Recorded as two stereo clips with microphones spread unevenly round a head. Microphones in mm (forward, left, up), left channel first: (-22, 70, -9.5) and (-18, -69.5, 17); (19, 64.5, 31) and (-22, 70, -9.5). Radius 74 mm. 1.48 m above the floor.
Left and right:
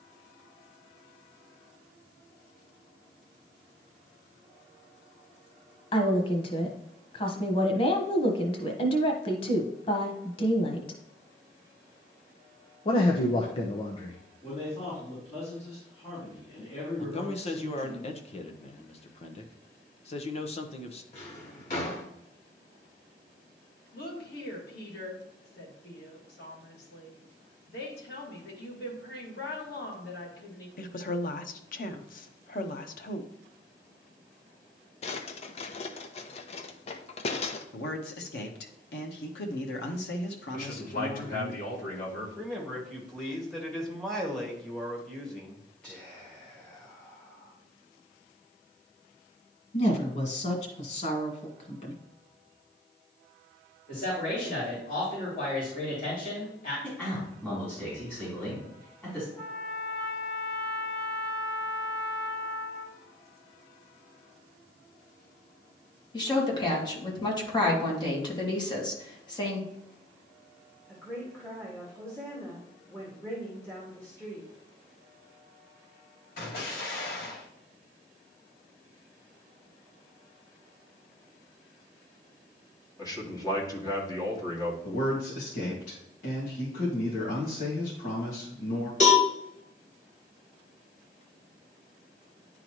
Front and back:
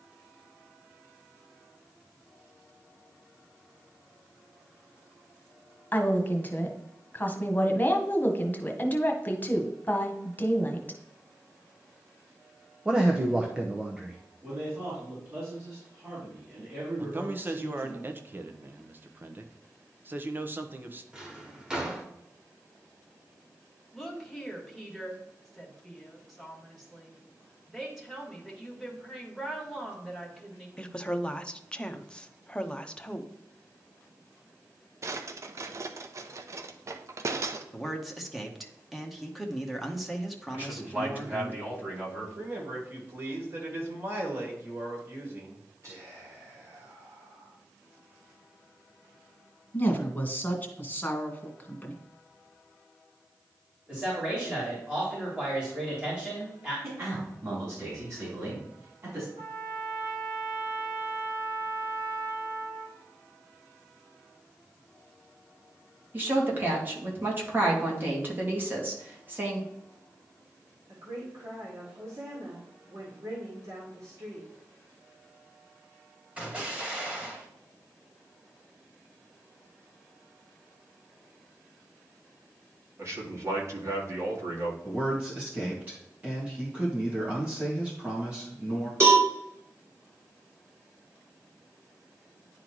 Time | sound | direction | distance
5.9 | a woman speaking | 35° left | 1.2 m
12.8 | a man speaking | 135° left | 0.8 m
14.4 | a man speaking | 140° left | 4 m
17.0 | a man speaking | 135° left | 1.0 m
21.1 | a drawer | 50° left | 1.3 m
23.9 | a woman speaking | 85° left | 2.5 m
30.8 | a woman speaking | 55° left | 0.8 m
35.0 | a drawer | 110° left | 0.7 m
37.7 | a man speaking | 70° left | 1.1 m
40.5 | a man speaking | 115° left | 3 m
42.4 | a man speaking | 175° left | 2 m
45.8 | whispering | straight behind | 1.8 m
49.7 | a woman speaking | 45° left | 1.8 m
53.9 | a man speaking | 120° left | 3.5 m
56.8 | a man speaking | 170° left | 3.5 m
59.4 | a trumpet | 170° left | 3.5 m
66.1 | a woman speaking | 150° left | 2.5 m
70.9 | a woman speaking | 175° left | 1.9 m
76.4 | an explosion | 80° left | 2 m
83.0 | a man speaking | 155° left | 2 m
84.8 | a man speaking | 120° left | 2 m
89.0 | a cowbell | 125° left | 3 m